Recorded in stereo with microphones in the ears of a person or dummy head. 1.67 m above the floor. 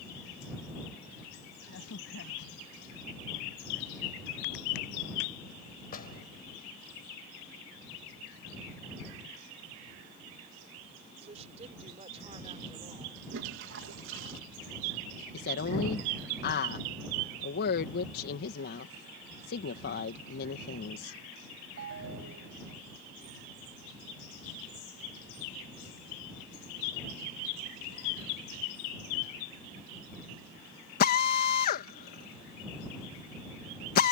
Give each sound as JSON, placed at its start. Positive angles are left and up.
{"t": 1.7, "sound": "a crack", "side_deg": 70}
{"t": 5.9, "sound": "a door slam", "side_deg": 45}
{"t": 11.2, "sound": "a woman speaking", "side_deg": -30}
{"t": 13.3, "sound": "a toilet flushing", "side_deg": -70}
{"t": 15.3, "sound": "a woman speaking", "side_deg": 60}
{"t": 21.8, "sound": "a ringtone", "side_deg": -65}
{"t": 31.0, "sound": "a drill", "side_deg": 45}